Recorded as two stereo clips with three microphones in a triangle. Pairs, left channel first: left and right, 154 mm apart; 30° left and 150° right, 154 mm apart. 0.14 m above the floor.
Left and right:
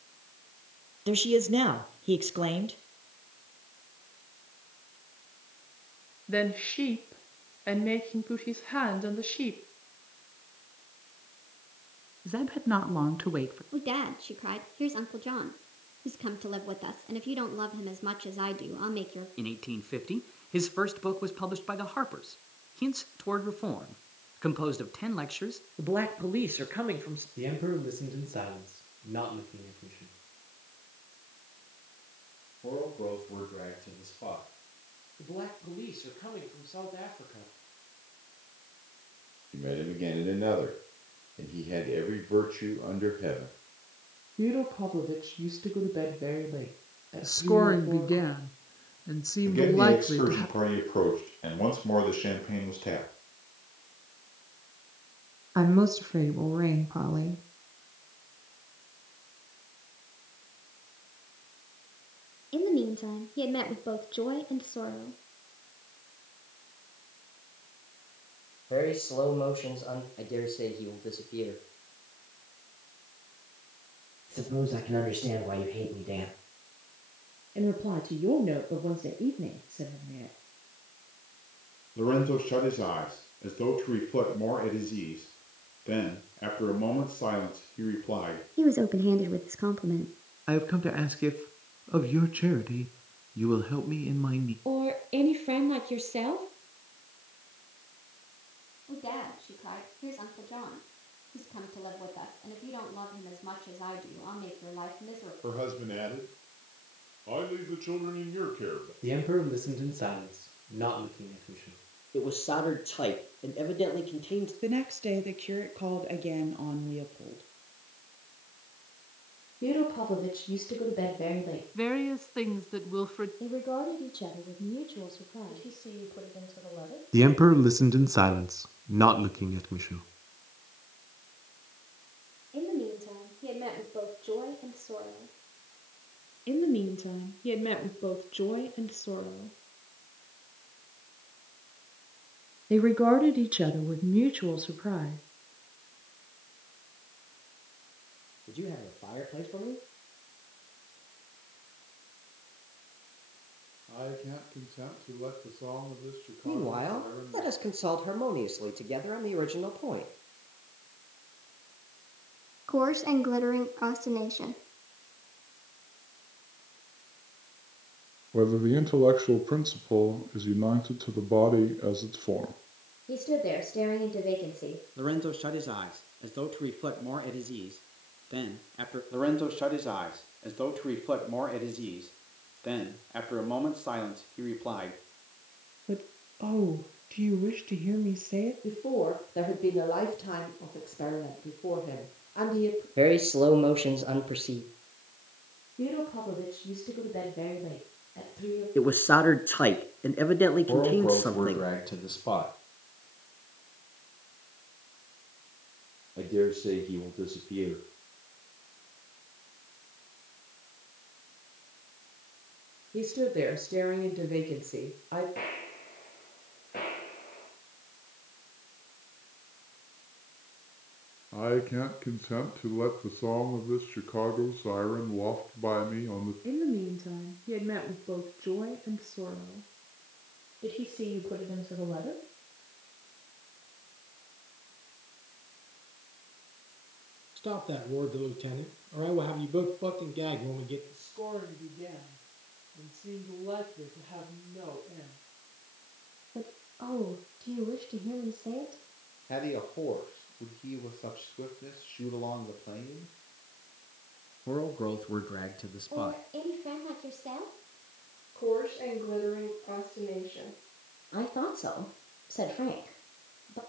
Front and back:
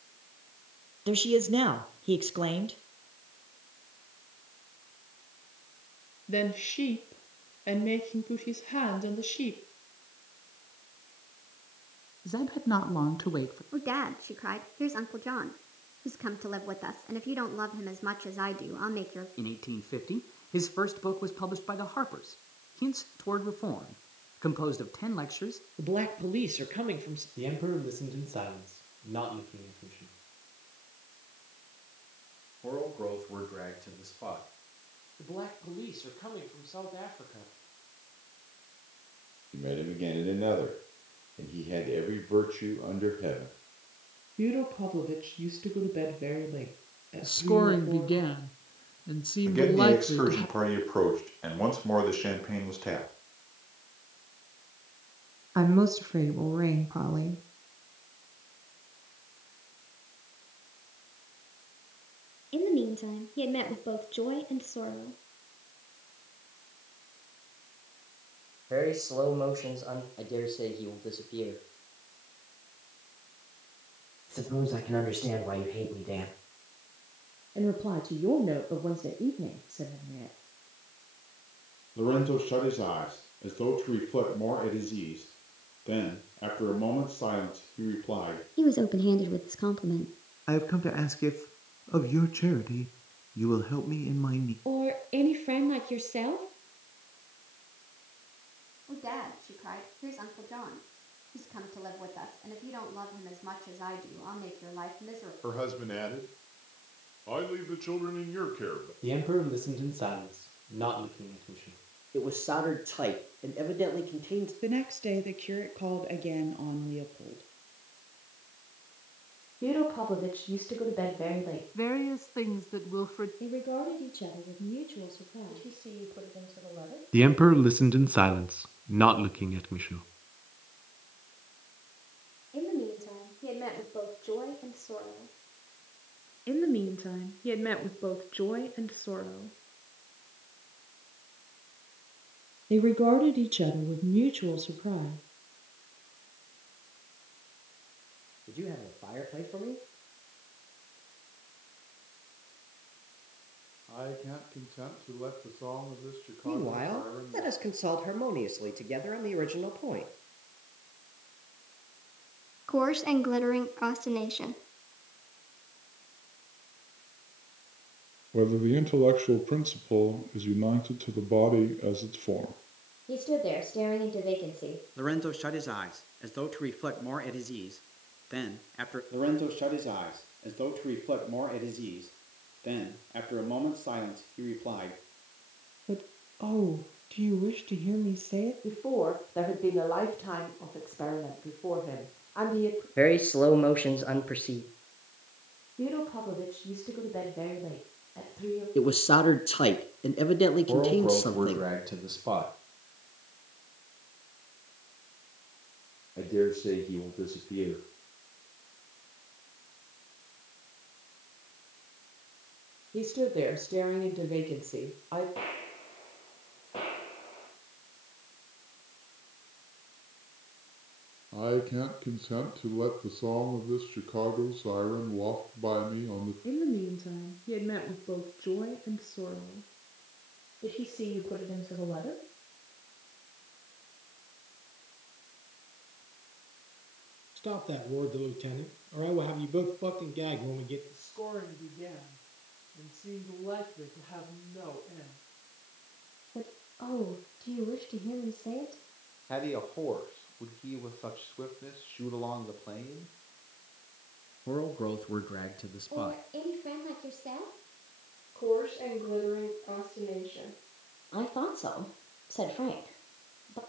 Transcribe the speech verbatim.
"There she is now," he exclaimed. Then sheep, and making put his hand on the sheep. Zeb had not long to wait for. "Oh, Dad," she cried, "here's Uncle John, who's come to live with us, and if you don't love him as much as I do, I'll make your..." In eighteen fifty, his first book was published by the Harpers, Hints Toward Reform, composed of ten lectures. "The black police are coming from..." The Emperor listened in silence, not looking at Mushu. Coral Grove were dragged to the spot. "The black police are coming from South Africa." He met him again in another, and he had every virtue under heaven. Fyodor Pavlovich used to go to bed very late. The scoring began, and seemed Again likely the excursion to... party approached, and once more the champagne was tapped. "I'm most afraid it will rain, Polly." In the meantime, he had met with both joy and sorrow. Very slow motions, un I dare say he will disappear. "Suppose I can understand why you hate me, Dan." "In reply to your note of Wednesday evening," said Henriette. Lorenzo shut his eyes, as though to reflect more at his ease. Then, after a moment's silence, he replied. He was open-handed with his compliment. "I have come to ask if, of your charity, you will help me in my need." "Or any friend like yourself?" "Oh, Dad," she cried, "here's Uncle John, who's come to live with us, and if you don't love him as much as I do, I'll make your life miserable." Her husband added, "I leave the children in your care." The Emperor listened in silence, not looking at Mushu. It was soldered tight, and evidently contained... The next day the curate called again on Leopold. Fyodor Pavlovich used to go to bed very late. Various things that Wilfred... They regarded each other with mutual surprise. "Did he see you put it into the letter?" The Emperor listened in silence, not looking at Mushu. In the meantime, he had met with both joy and sorrow. In the meantime, he had met with both joy and sorrow. They regarded each other with mutual surprise. "Did you have a fireplace for me?" "I can't consent to let the song of this Chicago Meanwhile, siren... let us consult harmoniously together on the original point." Coarse and glittering ostination. "Whether the intellectual principle is united to the body as its form." He stood there, staring into vacancy. Lorenzo shut his eyes, as though to reflect more at his ease. Then, after... Lorenzo shut his eyes, as though to reflect more at his ease. Then, after a moment's silence, he replied, "But, oh, do you wish to hear me say it?" Before, there had been a lifetime of experiment before him, and he had... Very slow motions unperceived. Fyodor Pavlovich used to go to bed very late. At three or... It was soldered tight, and evidently contained something. Were dragged to the spot. I dare say he will disappear. He stood there, staring into vacancy. I... I can't consent to let the song of this Chicago siren waft by me on the... In the meantime, he had met with both joy and sorrow. Did he see you put it into the letter? "Stop that," roared the lieutenant, "or I will have you both bucked and gagged when we get..." The scoring began, and seemed likely to have no end. "But, oh, do you wish to hear me say it?" Had he a horse, would he with such swiftness shoot along the plain? Coral Growth were dragged to the spot. "Or any friend like yourself?" Coarse and glittering ostination. "I thought so," said Frank. "But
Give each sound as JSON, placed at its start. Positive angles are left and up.
{"t": 1.1, "sound": "a man speaking", "azimuth_deg": -115, "distance_m": 1.6}
{"t": 6.3, "sound": "a woman speaking", "azimuth_deg": 10, "distance_m": 2.5}
{"t": 12.2, "sound": "a woman speaking", "azimuth_deg": -15, "distance_m": 1.4}
{"t": 13.7, "sound": "a woman speaking", "azimuth_deg": -85, "distance_m": 1.5}
{"t": 19.4, "sound": "a man speaking", "azimuth_deg": 5, "distance_m": 1.3}
{"t": 25.8, "sound": "a man speaking", "azimuth_deg": -165, "distance_m": 2.5}
{"t": 27.4, "sound": "a man speaking", "azimuth_deg": -100, "distance_m": 6.5}
{"t": 32.6, "sound": "a man speaking", "azimuth_deg": 120, "distance_m": 9.5}
{"t": 35.2, "sound": "a man speaking", "azimuth_deg": 95, "distance_m": 6.0}
{"t": 39.5, "sound": "a man speaking", "azimuth_deg": -115, "distance_m": 4.5}
{"t": 44.4, "sound": "a woman speaking", "azimuth_deg": -150, "distance_m": 3.5}
{"t": 47.2, "sound": "a woman speaking", "azimuth_deg": 45, "distance_m": 1.6}
{"t": 49.5, "sound": "a man speaking", "azimuth_deg": 120, "distance_m": 7.0}
{"t": 55.5, "sound": "a woman speaking", "azimuth_deg": -120, "distance_m": 1.4}
{"t": 62.5, "sound": "a woman speaking", "azimuth_deg": 50, "distance_m": 2.0}
{"t": 68.7, "sound": "a man speaking", "azimuth_deg": 145, "distance_m": 6.5}
{"t": 70.2, "sound": "a man speaking", "azimuth_deg": 90, "distance_m": 5.0}
{"t": 74.3, "sound": "a man speaking", "azimuth_deg": -55, "distance_m": 7.5}
{"t": 77.5, "sound": "a woman speaking", "azimuth_deg": -90, "distance_m": 2.0}
{"t": 82.0, "sound": "a man speaking", "azimuth_deg": 75, "distance_m": 4.5}
{"t": 88.6, "sound": "a woman speaking", "azimuth_deg": -20, "distance_m": 1.5}
{"t": 90.5, "sound": "a man speaking", "azimuth_deg": -20, "distance_m": 1.3}
{"t": 94.7, "sound": "a woman speaking", "azimuth_deg": -125, "distance_m": 2.5}
{"t": 98.9, "sound": "a woman speaking", "azimuth_deg": 140, "distance_m": 7.0}
{"t": 105.4, "sound": "a man speaking", "azimuth_deg": -55, "distance_m": 5.0}
{"t": 109.0, "sound": "a man speaking", "azimuth_deg": -100, "distance_m": 7.0}
{"t": 112.1, "sound": "a man speaking", "azimuth_deg": 135, "distance_m": 4.0}
{"t": 114.6, "sound": "a woman speaking", "azimuth_deg": -125, "distance_m": 2.0}
{"t": 119.6, "sound": "a woman speaking", "azimuth_deg": 110, "distance_m": 7.5}
{"t": 121.8, "sound": "a woman speaking", "azimuth_deg": 15, "distance_m": 1.0}
{"t": 123.4, "sound": "a woman speaking", "azimuth_deg": 30, "distance_m": 4.5}
{"t": 125.5, "sound": "a woman speaking", "azimuth_deg": 150, "distance_m": 5.5}
{"t": 127.1, "sound": "a man speaking", "azimuth_deg": -85, "distance_m": 1.1}
{"t": 132.5, "sound": "a woman speaking", "azimuth_deg": -40, "distance_m": 7.0}
{"t": 136.5, "sound": "a woman speaking", "azimuth_deg": 105, "distance_m": 2.0}
{"t": 142.7, "sound": "a woman speaking", "azimuth_deg": -170, "distance_m": 2.5}
{"t": 148.5, "sound": "a man speaking", "azimuth_deg": 135, "distance_m": 3.5}
{"t": 153.9, "sound": "a man speaking", "azimuth_deg": -70, "distance_m": 5.5}
{"t": 156.4, "sound": "a man speaking", "azimuth_deg": -135, "distance_m": 2.5}
{"t": 162.7, "sound": "a woman speaking", "azimuth_deg": -65, "distance_m": 1.6}
{"t": 168.3, "sound": "a man speaking", "azimuth_deg": -145, "distance_m": 1.9}
{"t": 173.1, "sound": "a woman speaking", "azimuth_deg": 85, "distance_m": 7.0}
{"t": 175.0, "sound": "a man speaking", "azimuth_deg": -60, "distance_m": 1.9}
{"t": 179.1, "sound": "a man speaking", "azimuth_deg": -175, "distance_m": 4.0}
{"t": 185.9, "sound": "a woman speaking", "azimuth_deg": -105, "distance_m": 3.0}
{"t": 188.6, "sound": "a woman speaking", "azimuth_deg": 110, "distance_m": 5.0}
{"t": 193.0, "sound": "a man speaking", "azimuth_deg": -50, "distance_m": 2.5}
{"t": 195.8, "sound": "a woman speaking", "azimuth_deg": 105, "distance_m": 7.0}
{"t": 198.8, "sound": "a man speaking", "azimuth_deg": 20, "distance_m": 1.5}
{"t": 200.7, "sound": "a man speaking", "azimuth_deg": 150, "distance_m": 4.5}
{"t": 206.2, "sound": "a man speaking", "azimuth_deg": -35, "distance_m": 3.5}
{"t": 212.9, "sound": "a woman speaking", "azimuth_deg": -100, "distance_m": 6.0}
{"t": 215.3, "sound": "a gunshot", "azimuth_deg": 85, "distance_m": 9.5}
{"t": 221.3, "sound": "a man speaking", "azimuth_deg": 165, "distance_m": 2.5}
{"t": 226.4, "sound": "a woman speaking", "azimuth_deg": -25, "distance_m": 2.0}
{"t": 230.6, "sound": "a woman speaking", "azimuth_deg": -30, "distance_m": 5.0}
{"t": 237.4, "sound": "a man speaking", "azimuth_deg": -125, "distance_m": 2.5}
{"t": 240.9, "sound": "a woman speaking", "azimuth_deg": -40, "distance_m": 7.5}
{"t": 246.3, "sound": "a woman speaking", "azimuth_deg": -30, "distance_m": 5.5}
{"t": 249.3, "sound": "a man speaking", "azimuth_deg": 110, "distance_m": 3.5}
{"t": 254.5, "sound": "a man speaking", "azimuth_deg": 60, "distance_m": 1.6}
{"t": 255.9, "sound": "a woman speaking", "azimuth_deg": -125, "distance_m": 5.0}
{"t": 258.4, "sound": "a woman speaking", "azimuth_deg": 70, "distance_m": 9.5}
{"t": 261.1, "sound": "a woman speaking", "azimuth_deg": 80, "distance_m": 4.5}